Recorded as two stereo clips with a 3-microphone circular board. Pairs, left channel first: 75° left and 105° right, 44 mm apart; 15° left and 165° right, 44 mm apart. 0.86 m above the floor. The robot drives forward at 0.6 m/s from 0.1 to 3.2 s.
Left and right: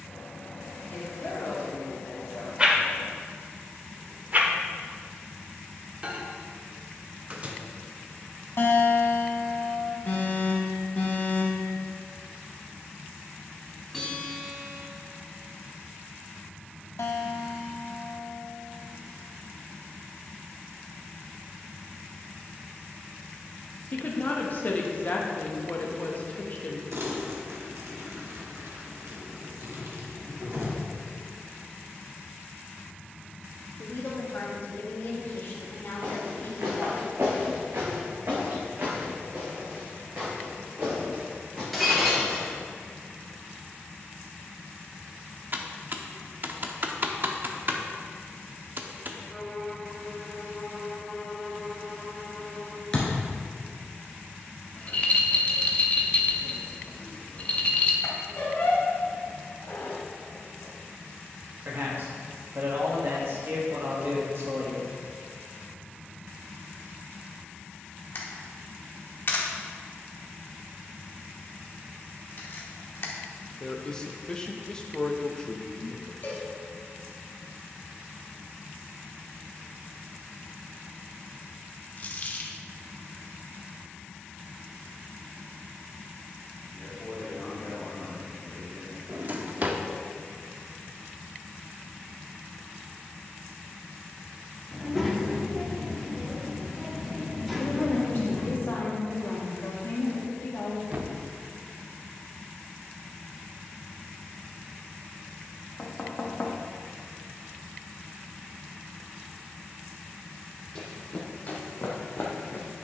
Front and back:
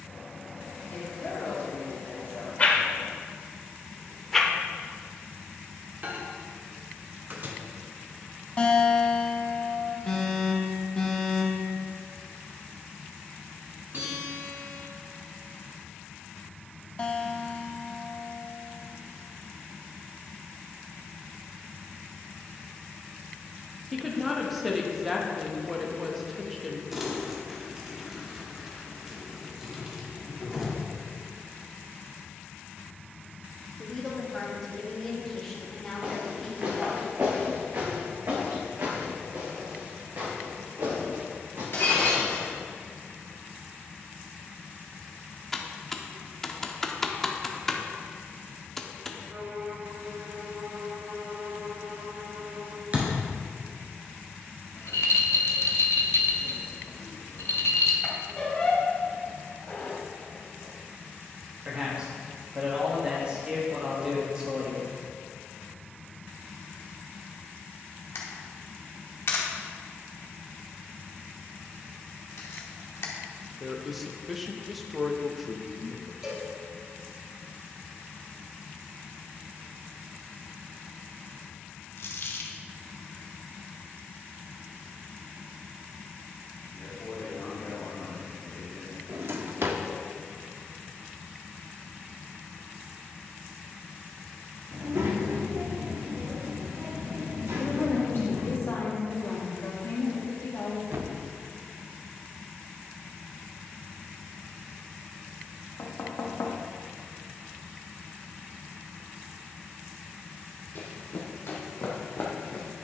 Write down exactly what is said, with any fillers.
He could not have said exactly what it was Titchin. The legal department's bringing in Titchin, and now they're looking for Perhaps, but at all events, here's what I'll do to console you. There is sufficient historical truth in the case. Therefore, the young governor waited in the Governor immediately signs the grant for a payment of fifty dollars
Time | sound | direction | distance
0.9 | a woman speaking | 40° left | 3 m
2.6 | a whoosh | 40° right | 0.8 m
6.0 | a microwave | 150° right | 0.7 m
8.6 | a guitar | 70° left | 1.0 m
10.1 | an alarm | 75° left | 1.5 m
13.9 | a guitar | 155° left | 1.9 m
17.0 | a guitar | 80° left | 0.6 m
23.9 | a woman speaking | 105° left | 1.0 m
26.9 | crumpling | 85° right | 1.3 m
33.8 | a woman speaking | 100° left | 1.7 m
36.0 | footsteps | 110° right | 3 m
41.7 | breaking glass | 15° right | 2 m
45.5 | typing on a keyboard | 65° right | 0.6 m
49.3 | a violin | 150° left | 0.7 m
52.9 | a thud | 140° left | 1.9 m
54.8 | a rattle | 15° left | 0.7 m
58.0 | a squeak | 85° left | 2.5 m
61.6 | a man speaking | 100° right | 1.6 m
68.2 | a camera shutter | 35° left | 1.1 m
73.6 | a man speaking | 110° left | 0.6 m
76.2 | a cowbell | 120° left | 2.5 m
82.0 | a dropped coin | 25° left | 0.7 m
86.7 | a man speaking | straight ahead | 1.8 m
89.1 | a drawer | 150° right | 0.5 m
94.7 | a child speaking | 165° left | 1.1 m
97.6 | a woman speaking | 40° left | 1.6 m
100.9 | a thud | 150° right | 0.6 m
105.8 | knocking | 15° left | 0.7 m
110.8 | running footsteps | 5° left | 1.3 m